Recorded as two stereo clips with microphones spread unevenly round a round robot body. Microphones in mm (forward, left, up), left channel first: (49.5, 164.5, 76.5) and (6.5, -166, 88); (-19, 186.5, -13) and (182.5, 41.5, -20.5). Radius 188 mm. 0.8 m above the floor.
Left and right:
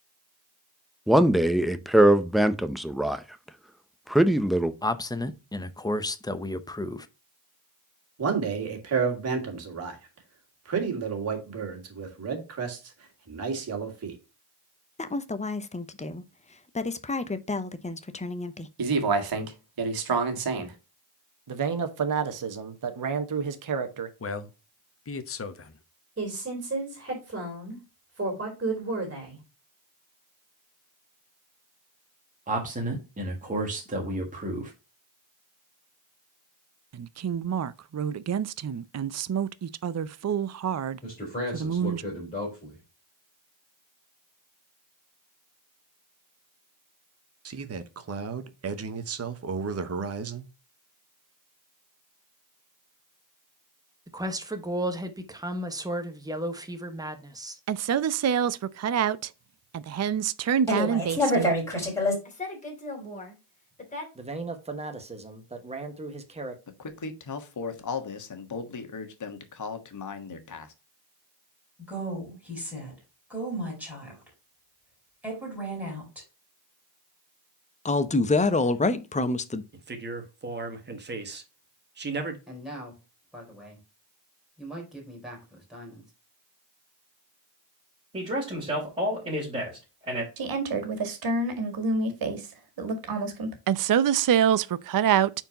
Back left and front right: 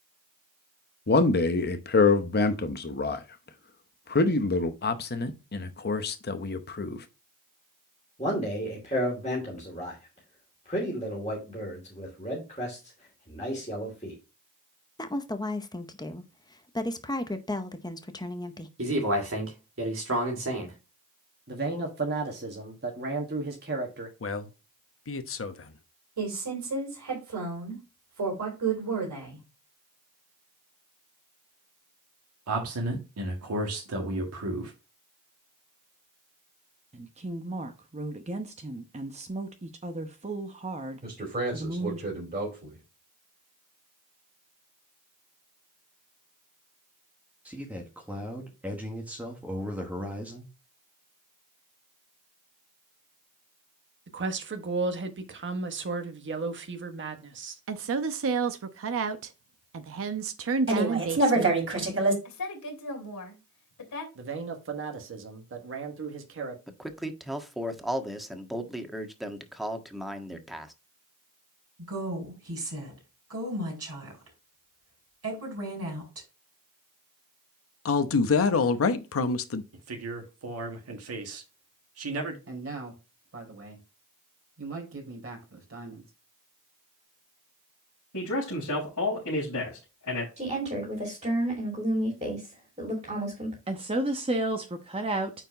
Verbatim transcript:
One day, a pair of bantams arrived. Pretty little. Obstinate in a course that we approve. One day a pair of bantams arrived, pretty little white birds with red crests and nice yellow feet. That was the wise thing to do, but his pride rebelled against returning empty. He's evil, I think, yet he's strong and sane. The vein of fanaticism that ran through his character. Well, be it so then. His senses had flown, for what good were they? Obstinate in a course that we approve. And King Mark rode against him, and smote each other full hard. Mister Francis looked at him doubtfully. See that cloud edging itself over the horizon? The quest for gold had become a sort of yellow fever madness. And so the sails were cut out, and the hems turned down anyway, and it's never very critical. As I said a good deal more, but that... The vein of fanaticism that ran through his character. But quickly tell forth all this, and boldly urge them to call to mind their task. Go, he said. Go, my child. Edward ran out. I'll do that all right, promised the... In figure, form, and face. She never... And now, by the way, you might give me back those diamonds. He dressed himself all in his best, and it... She entered with a stern and gloomy face that looked almost complete. And so the sails were cut out,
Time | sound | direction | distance
1.1 | a man speaking | 170° left | 0.6 m
4.8 | a man speaking | 150° left | 0.7 m
8.2 | a man speaking | 145° right | 2.5 m
15.0 | a woman speaking | 95° left | 0.8 m
18.8 | a man speaking | 90° right | 1.9 m
21.5 | a man speaking | 90° right | 1.4 m
24.2 | a man speaking | 125° left | 1.1 m
26.2 | a woman speaking | 40° right | 3.5 m
32.5 | a man speaking | 30° right | 1.7 m
36.9 | a woman speaking | 90° right | 0.6 m
41.0 | a man speaking | 15° left | 4.5 m
47.5 | a man speaking | 115° right | 1.1 m
54.1 | a woman speaking | 20° right | 1.4 m
57.7 | a woman speaking | 60° right | 0.5 m
60.7 | a woman speaking | straight ahead | 5 m
62.2 | a woman speaking | 150° left | 3 m
64.2 | a man speaking | 30° right | 1.5 m
66.7 | a man speaking | 55° left | 1.5 m
71.8 | a woman speaking | 10° right | 5 m
77.8 | a woman speaking | 145° left | 0.7 m
79.7 | a man speaking | 40° right | 1.6 m
82.5 | a man speaking | 10° right | 4.5 m
88.1 | a man speaking | 170° right | 3.5 m
90.4 | a woman speaking | 105° right | 2 m
93.7 | a woman speaking | 105° right | 0.6 m